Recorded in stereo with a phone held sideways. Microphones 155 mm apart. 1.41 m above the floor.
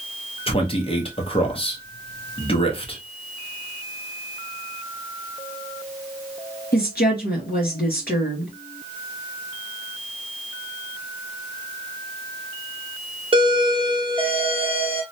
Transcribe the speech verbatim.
twenty-eight across. Drift. His judgment was disturbed.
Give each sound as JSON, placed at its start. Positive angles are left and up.
{"t": 0.5, "sound": "a man speaking", "side_deg": 35, "distance_m": 0.9}
{"t": 6.7, "sound": "a woman speaking", "side_deg": 80, "distance_m": 1.8}
{"t": 13.3, "sound": "a doorbell", "side_deg": -35, "distance_m": 1.0}